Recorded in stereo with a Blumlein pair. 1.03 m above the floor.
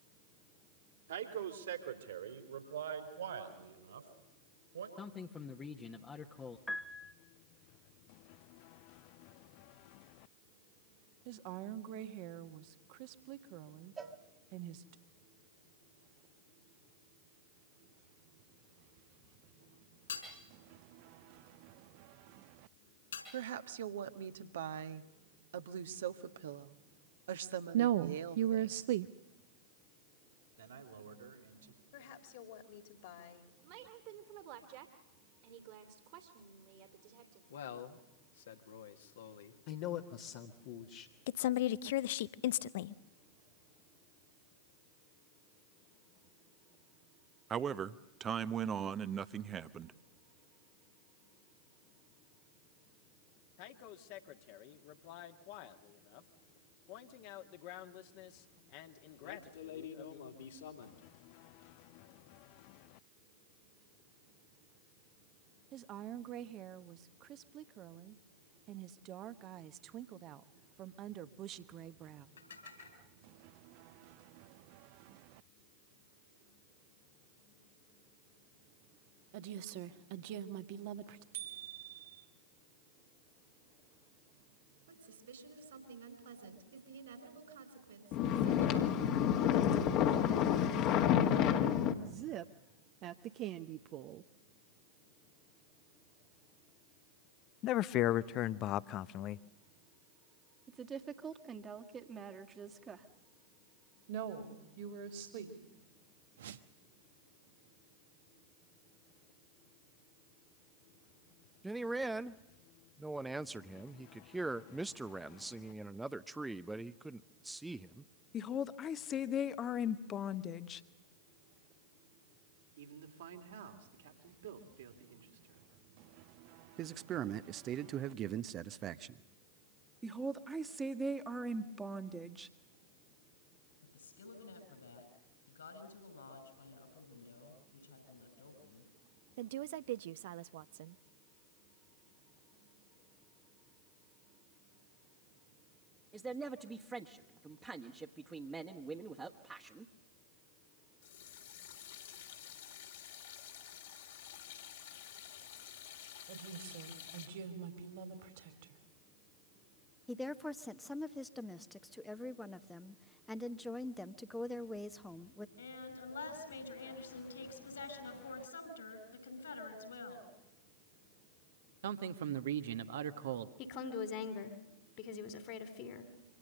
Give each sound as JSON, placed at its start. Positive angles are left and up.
{"t": 1.1, "sound": "a man speaking", "azimuth_deg": -65, "distance_m": 3.0}
{"t": 5.0, "sound": "a man speaking", "azimuth_deg": 20, "distance_m": 1.3}
{"t": 6.7, "sound": "a piano", "azimuth_deg": 5, "distance_m": 0.9}
{"t": 11.2, "sound": "a woman speaking", "azimuth_deg": -45, "distance_m": 1.6}
{"t": 14.0, "sound": "a cowbell", "azimuth_deg": -20, "distance_m": 2.0}
{"t": 20.1, "sound": "hammering", "azimuth_deg": 65, "distance_m": 5.0}
{"t": 23.3, "sound": "a woman speaking", "azimuth_deg": -60, "distance_m": 1.4}
{"t": 27.7, "sound": "a woman speaking", "azimuth_deg": -55, "distance_m": 0.6}
{"t": 30.6, "sound": "a man speaking", "azimuth_deg": -70, "distance_m": 3.5}
{"t": 31.9, "sound": "a woman speaking", "azimuth_deg": 55, "distance_m": 3.0}
{"t": 33.6, "sound": "a woman speaking", "azimuth_deg": -45, "distance_m": 2.5}
{"t": 37.5, "sound": "a man speaking", "azimuth_deg": 60, "distance_m": 1.9}
{"t": 39.7, "sound": "a man speaking", "azimuth_deg": 50, "distance_m": 1.6}
{"t": 41.3, "sound": "a woman speaking", "azimuth_deg": 55, "distance_m": 0.7}
{"t": 47.5, "sound": "a man speaking", "azimuth_deg": -25, "distance_m": 0.9}
{"t": 53.6, "sound": "a man speaking", "azimuth_deg": 45, "distance_m": 1.7}
{"t": 59.2, "sound": "a man speaking", "azimuth_deg": 60, "distance_m": 3.0}
{"t": 65.7, "sound": "a woman speaking", "azimuth_deg": -35, "distance_m": 1.1}
{"t": 72.4, "sound": "dishes clattering", "azimuth_deg": 70, "distance_m": 5.5}
{"t": 79.3, "sound": "a woman speaking", "azimuth_deg": -50, "distance_m": 1.5}
{"t": 81.3, "sound": "a bicycle bell", "azimuth_deg": -60, "distance_m": 3.0}
{"t": 84.9, "sound": "a woman speaking", "azimuth_deg": -65, "distance_m": 4.5}
{"t": 88.1, "sound": "snoring", "azimuth_deg": 40, "distance_m": 1.8}
{"t": 92.0, "sound": "a woman speaking", "azimuth_deg": -35, "distance_m": 0.8}
{"t": 97.6, "sound": "a man speaking", "azimuth_deg": 35, "distance_m": 0.6}
{"t": 100.7, "sound": "a woman speaking", "azimuth_deg": -20, "distance_m": 1.7}
{"t": 104.1, "sound": "a woman speaking", "azimuth_deg": -50, "distance_m": 3.0}
{"t": 106.4, "sound": "a whoosh", "azimuth_deg": -65, "distance_m": 1.1}
{"t": 111.6, "sound": "a man speaking", "azimuth_deg": -5, "distance_m": 0.6}
{"t": 118.3, "sound": "a woman speaking", "azimuth_deg": 30, "distance_m": 1.1}
{"t": 122.8, "sound": "a man speaking", "azimuth_deg": -60, "distance_m": 3.0}
{"t": 126.8, "sound": "a man speaking", "azimuth_deg": -30, "distance_m": 0.9}
{"t": 130.0, "sound": "a woman speaking", "azimuth_deg": -10, "distance_m": 1.6}
{"t": 133.8, "sound": "a woman speaking", "azimuth_deg": 65, "distance_m": 5.0}
{"t": 139.4, "sound": "a woman speaking", "azimuth_deg": -55, "distance_m": 0.5}
{"t": 146.1, "sound": "a man speaking", "azimuth_deg": -15, "distance_m": 1.5}
{"t": 151.0, "sound": "a running tap", "azimuth_deg": 60, "distance_m": 2.5}
{"t": 156.3, "sound": "a woman speaking", "azimuth_deg": -55, "distance_m": 3.0}
{"t": 160.1, "sound": "a woman speaking", "azimuth_deg": 5, "distance_m": 1.1}
{"t": 165.6, "sound": "a woman speaking", "azimuth_deg": 70, "distance_m": 5.0}
{"t": 171.8, "sound": "a man speaking", "azimuth_deg": -60, "distance_m": 1.3}
{"t": 173.6, "sound": "a woman speaking", "azimuth_deg": 40, "distance_m": 2.5}